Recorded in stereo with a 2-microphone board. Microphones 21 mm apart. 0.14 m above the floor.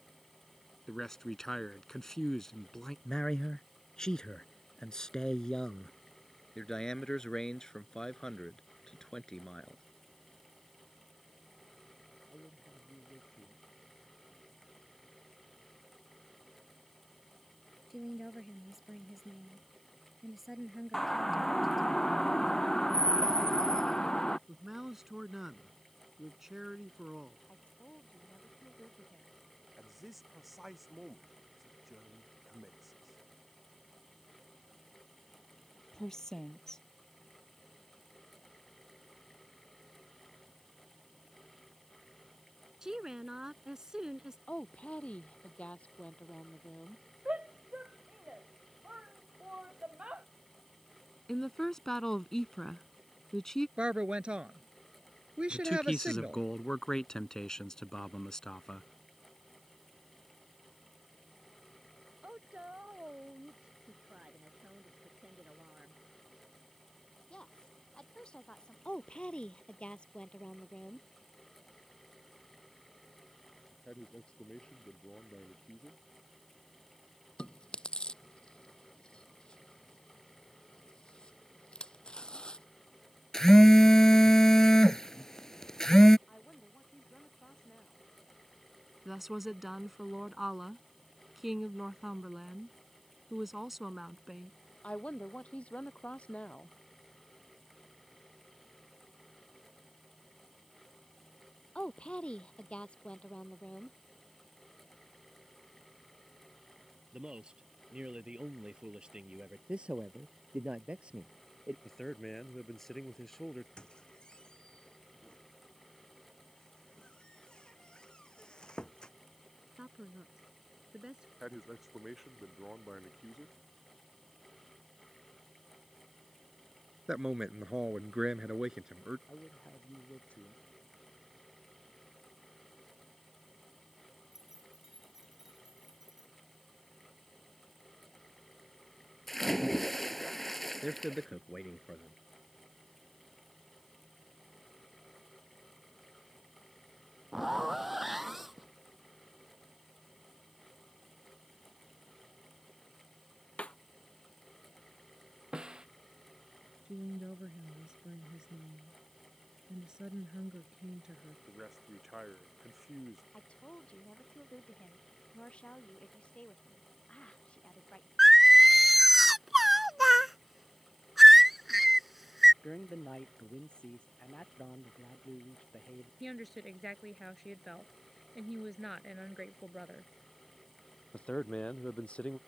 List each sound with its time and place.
0.9 s a man speaking: 20° left (ahead or behind)
3.0 s a man speaking: 35° left (ahead or behind)
6.5 s a man speaking: 30° left (ahead or behind)
12.3 s a man speaking: 35° left (ahead or behind)
17.9 s a woman speaking: 10° right (ahead or behind)
20.9 s a siren: 15° left (ahead or behind); by 24.4 s 35° left (ahead or behind)
24.5 s a man speaking: 20° right (ahead or behind)
27.5 s a woman speaking: 70° left (ahead or behind)
29.8 s a man speaking: 5° right (ahead or behind)
35.9 s a woman speaking: 25° left (ahead or behind)
42.8 s a woman speaking: 30° right (ahead or behind)
44.5 s a woman speaking: 70° left (ahead or behind)
47.2 s a shout: 55° right (ahead or behind)
51.3 s a woman speaking: 20° left (ahead or behind)
53.8 s a woman speaking: 50° right (ahead or behind)
55.5 s a man speaking: 30° left (ahead or behind)
62.2 s a woman speaking: 60° right (ahead or behind)
67.3 s a woman speaking: 40° left (ahead or behind)
68.8 s a woman speaking: 55° left (ahead or behind)
73.8 s a man speaking: 45° left (ahead or behind)
77.4 s chewing: 45° left (ahead or behind)
83.3 s a phone buzzing: 25° left (ahead or behind)
86.3 s a woman speaking: 40° left (ahead or behind)
89.0 s a woman speaking: 10° right (ahead or behind)
94.8 s a woman speaking: 65° left (ahead or behind)
101.8 s a woman speaking: 55° left (ahead or behind)
107.1 s a man speaking: 45° right (ahead or behind)
109.7 s a man speaking: 55° right (ahead or behind)
111.8 s a man speaking: 15° left (ahead or behind)
113.8 s a squeak: 45° left (ahead or behind)
119.8 s a woman speaking: 35° right (ahead or behind)
121.4 s a man speaking: 5° right (ahead or behind)
127.1 s a man speaking: 30° right (ahead or behind)
129.3 s a man speaking: 80° left
134.3 s keys jangling: 15° right (ahead or behind)
139.3 s a splash: 10° left (ahead or behind)
140.8 s a man speaking: centre (ahead or behind)
147.3 s a zipper: 10° right (ahead or behind)
153.6 s a snare drum: 70° left (ahead or behind)
155.5 s a snare drum: 40° right (ahead or behind)
156.8 s a woman speaking: 40° right (ahead or behind)
161.5 s a man speaking: 10° right (ahead or behind)
163.3 s a woman speaking: 60° left (ahead or behind)
168.2 s singing: 10° right (ahead or behind)
172.6 s a man speaking: 50° left (ahead or behind)
176.2 s a woman speaking: centre (ahead or behind)
181.1 s a man speaking: 60° left (ahead or behind)